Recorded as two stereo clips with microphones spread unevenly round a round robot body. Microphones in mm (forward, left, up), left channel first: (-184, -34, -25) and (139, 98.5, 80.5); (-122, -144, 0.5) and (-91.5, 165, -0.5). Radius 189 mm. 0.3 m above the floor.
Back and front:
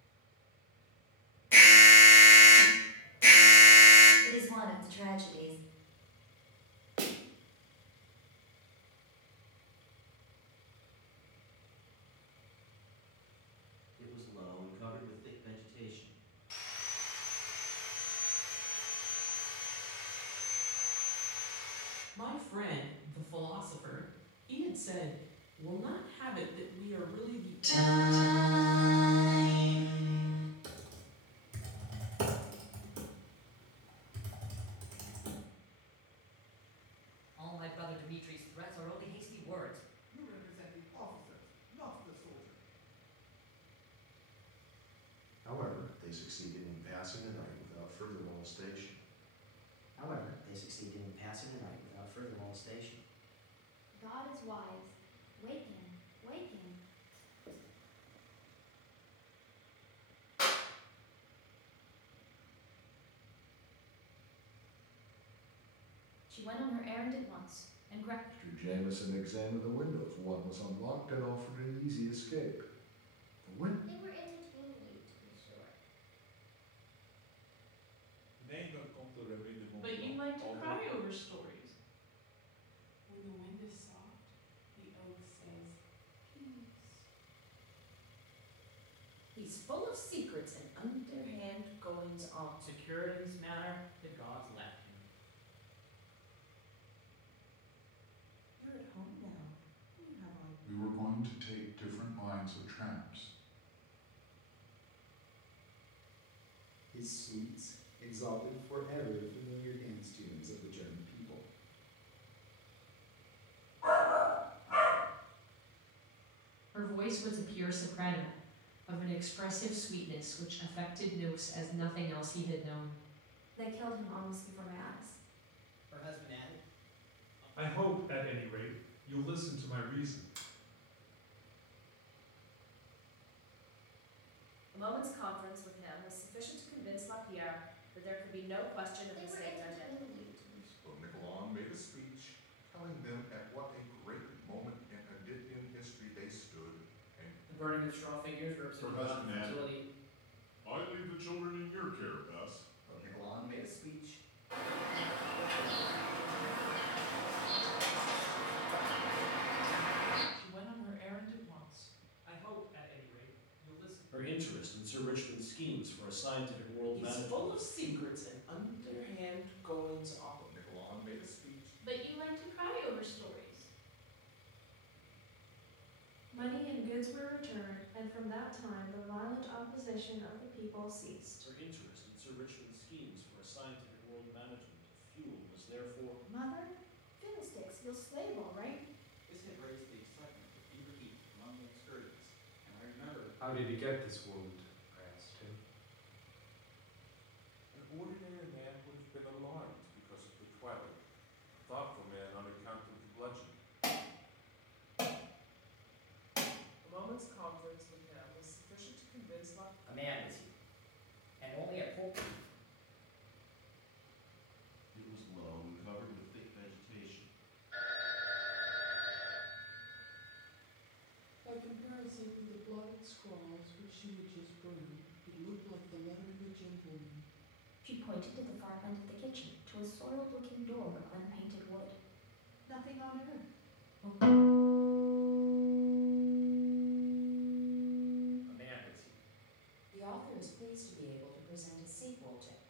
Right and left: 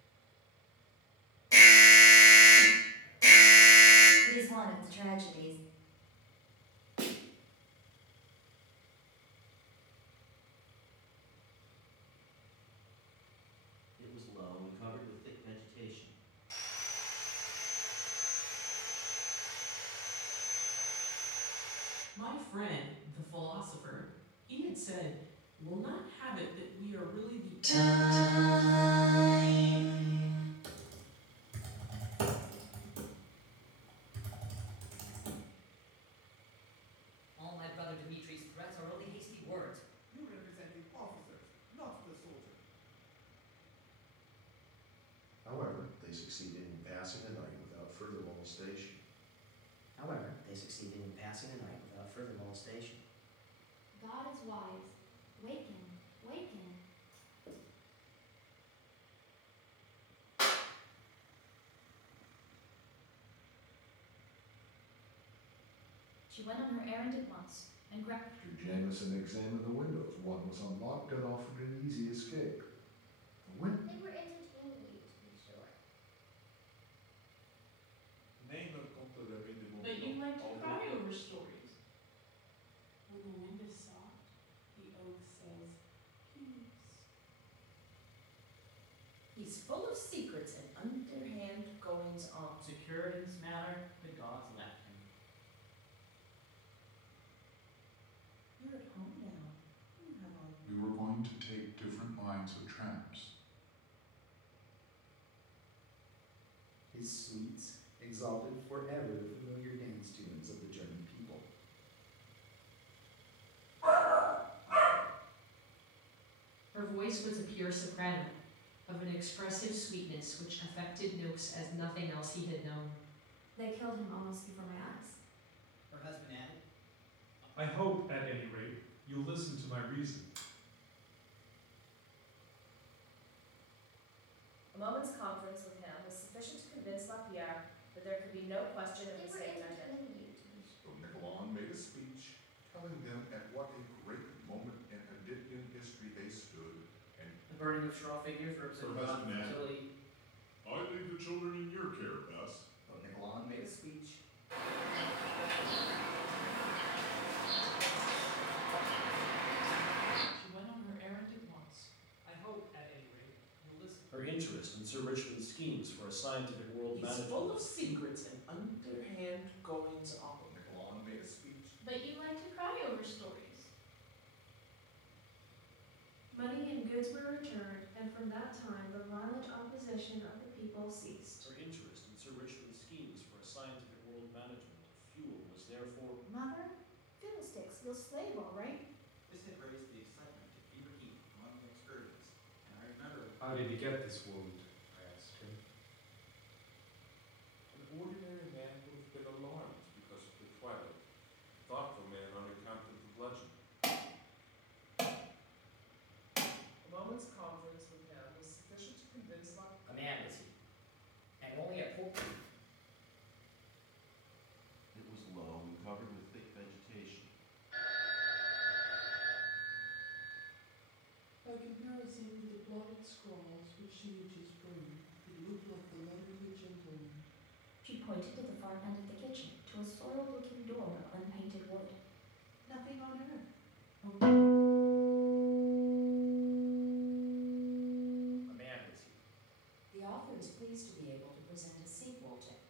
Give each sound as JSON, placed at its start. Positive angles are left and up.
{"t": 1.5, "sound": "an alarm", "azimuth_deg": -160, "distance_m": 1.0}
{"t": 4.2, "sound": "a woman speaking", "azimuth_deg": -15, "distance_m": 1.7}
{"t": 7.0, "sound": "a snare drum", "azimuth_deg": 40, "distance_m": 0.6}
{"t": 14.0, "sound": "a man speaking", "azimuth_deg": -35, "distance_m": 1.6}
{"t": 16.5, "sound": "sawing", "azimuth_deg": -175, "distance_m": 0.7}
{"t": 22.1, "sound": "a man speaking", "azimuth_deg": 40, "distance_m": 2.0}
{"t": 27.6, "sound": "singing", "azimuth_deg": -130, "distance_m": 1.8}
{"t": 30.6, "sound": "typing on a keyboard", "azimuth_deg": 70, "distance_m": 1.4}
{"t": 37.4, "sound": "a man speaking", "azimuth_deg": -115, "distance_m": 1.6}
{"t": 40.1, "sound": "a man speaking", "azimuth_deg": -140, "distance_m": 2.0}
{"t": 45.5, "sound": "a man speaking", "azimuth_deg": 35, "distance_m": 1.1}
{"t": 50.0, "sound": "a man speaking", "azimuth_deg": -145, "distance_m": 1.8}
{"t": 53.9, "sound": "a woman speaking", "azimuth_deg": -135, "distance_m": 1.2}
{"t": 57.1, "sound": "writing", "azimuth_deg": 140, "distance_m": 1.2}
{"t": 60.4, "sound": "a clap", "azimuth_deg": -100, "distance_m": 1.9}
{"t": 66.3, "sound": "a woman speaking", "azimuth_deg": -90, "distance_m": 1.1}
{"t": 68.2, "sound": "a man speaking", "azimuth_deg": 10, "distance_m": 1.1}
{"t": 73.9, "sound": "a woman speaking", "azimuth_deg": 5, "distance_m": 0.9}
{"t": 78.4, "sound": "a man speaking", "azimuth_deg": -40, "distance_m": 0.9}
{"t": 79.8, "sound": "a woman speaking", "azimuth_deg": -35, "distance_m": 1.9}
{"t": 83.1, "sound": "a woman speaking", "azimuth_deg": -155, "distance_m": 1.4}
{"t": 89.4, "sound": "a woman speaking", "azimuth_deg": 85, "distance_m": 1.0}
{"t": 92.6, "sound": "a man speaking", "azimuth_deg": -15, "distance_m": 1.9}
{"t": 98.6, "sound": "a woman speaking", "azimuth_deg": 40, "distance_m": 1.0}
{"t": 100.6, "sound": "a man speaking", "azimuth_deg": -145, "distance_m": 1.7}
{"t": 106.9, "sound": "a man speaking", "azimuth_deg": 170, "distance_m": 1.1}
{"t": 113.8, "sound": "a shout", "azimuth_deg": -155, "distance_m": 1.7}
{"t": 116.7, "sound": "a woman speaking", "azimuth_deg": -120, "distance_m": 1.6}
{"t": 123.6, "sound": "a woman speaking", "azimuth_deg": 75, "distance_m": 1.6}
{"t": 125.9, "sound": "a man speaking", "azimuth_deg": -80, "distance_m": 1.1}
{"t": 127.6, "sound": "a man speaking", "azimuth_deg": 80, "distance_m": 1.0}
{"t": 130.3, "sound": "a finger snap", "azimuth_deg": 65, "distance_m": 1.4}
{"t": 134.7, "sound": "a woman speaking", "azimuth_deg": 20, "distance_m": 1.0}
{"t": 139.2, "sound": "a woman speaking", "azimuth_deg": 65, "distance_m": 1.7}
{"t": 140.8, "sound": "a man speaking", "azimuth_deg": -115, "distance_m": 1.1}
{"t": 147.5, "sound": "a man speaking", "azimuth_deg": 15, "distance_m": 1.9}
{"t": 148.8, "sound": "a man speaking", "azimuth_deg": -140, "distance_m": 1.1}
{"t": 152.9, "sound": "a man speaking", "azimuth_deg": -115, "distance_m": 1.7}
{"t": 154.5, "sound": "a bird", "azimuth_deg": 100, "distance_m": 1.3}
{"t": 160.3, "sound": "a woman speaking", "azimuth_deg": 140, "distance_m": 1.4}
{"t": 162.2, "sound": "a man speaking", "azimuth_deg": -90, "distance_m": 1.9}
{"t": 164.1, "sound": "a man speaking", "azimuth_deg": -170, "distance_m": 1.1}
{"t": 166.9, "sound": "a woman speaking", "azimuth_deg": -175, "distance_m": 1.3}
{"t": 170.4, "sound": "a man speaking", "azimuth_deg": -145, "distance_m": 1.5}
{"t": 171.8, "sound": "a woman speaking", "azimuth_deg": -20, "distance_m": 1.4}
{"t": 176.3, "sound": "a woman speaking", "azimuth_deg": 15, "distance_m": 2.0}
{"t": 181.4, "sound": "a man speaking", "azimuth_deg": 180, "distance_m": 1.1}
{"t": 186.2, "sound": "a woman speaking", "azimuth_deg": -160, "distance_m": 0.9}
{"t": 189.3, "sound": "a man speaking", "azimuth_deg": 5, "distance_m": 2.0}
{"t": 193.4, "sound": "a man speaking", "azimuth_deg": -140, "distance_m": 1.6}
{"t": 197.7, "sound": "a man speaking", "azimuth_deg": -145, "distance_m": 1.0}
{"t": 203.8, "sound": "an alarm", "azimuth_deg": 175, "distance_m": 1.1}
{"t": 206.8, "sound": "a woman speaking", "azimuth_deg": 135, "distance_m": 0.9}
{"t": 209.9, "sound": "a man speaking", "azimuth_deg": -100, "distance_m": 1.0}
{"t": 212.1, "sound": "a whoosh", "azimuth_deg": 95, "distance_m": 0.6}
{"t": 214.9, "sound": "a man speaking", "azimuth_deg": 180, "distance_m": 1.4}
{"t": 217.7, "sound": "a phone ringing", "azimuth_deg": -70, "distance_m": 1.8}
{"t": 221.4, "sound": "a woman speaking", "azimuth_deg": -75, "distance_m": 0.9}
{"t": 227.8, "sound": "a woman speaking", "azimuth_deg": -130, "distance_m": 1.4}
{"t": 232.7, "sound": "a woman speaking", "azimuth_deg": -45, "distance_m": 1.0}
{"t": 234.2, "sound": "a guitar", "azimuth_deg": -160, "distance_m": 2.0}
{"t": 238.5, "sound": "a man speaking", "azimuth_deg": 180, "distance_m": 0.9}
{"t": 239.9, "sound": "a woman speaking", "azimuth_deg": 130, "distance_m": 1.5}